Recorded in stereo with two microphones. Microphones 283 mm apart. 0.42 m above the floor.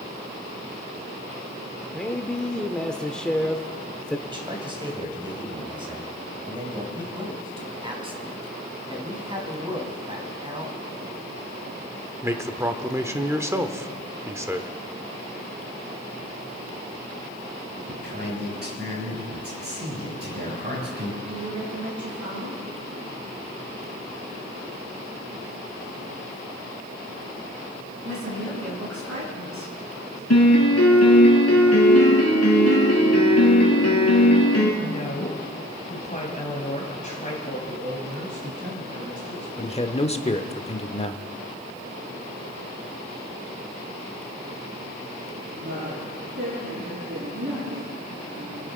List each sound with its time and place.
1.9 s a man speaking: 5° left (ahead or behind), 0.8 m
4.3 s a man speaking: 15° right (ahead or behind), 3 m
6.9 s a man speaking: 20° right (ahead or behind), 2.5 m
12.2 s a man speaking: 10° right (ahead or behind), 0.9 m
17.9 s a man speaking: 35° right (ahead or behind), 6.5 m
21.3 s a woman speaking: 80° right, 6 m
28.1 s a woman speaking: 55° right (ahead or behind), 5.5 m
30.3 s a piano: 60° left (ahead or behind), 3 m
34.8 s a woman speaking: 25° left (ahead or behind), 2 m
37.7 s a man speaking: 40° right (ahead or behind), 2.5 m
39.6 s a man speaking: 20° left (ahead or behind), 0.9 m
45.5 s a woman speaking: 45° right (ahead or behind), 7 m